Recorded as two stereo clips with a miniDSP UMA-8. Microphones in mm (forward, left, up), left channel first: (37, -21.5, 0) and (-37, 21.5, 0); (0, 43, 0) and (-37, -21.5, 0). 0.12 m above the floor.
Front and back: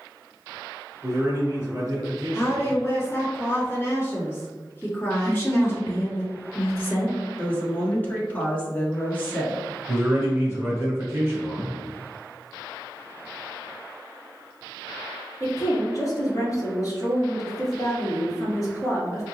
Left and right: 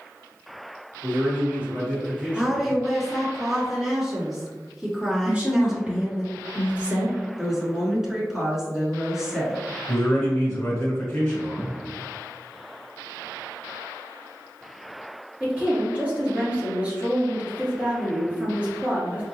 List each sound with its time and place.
1.0 s a man speaking: 170° right, 1.5 m
2.4 s a woman speaking: 40° right, 1.3 m
5.2 s a woman speaking: 65° right, 1.9 m
7.4 s a woman speaking: 45° right, 1.1 m
9.9 s a man speaking: 110° left, 1.1 m
15.4 s a woman speaking: 55° right, 1.6 m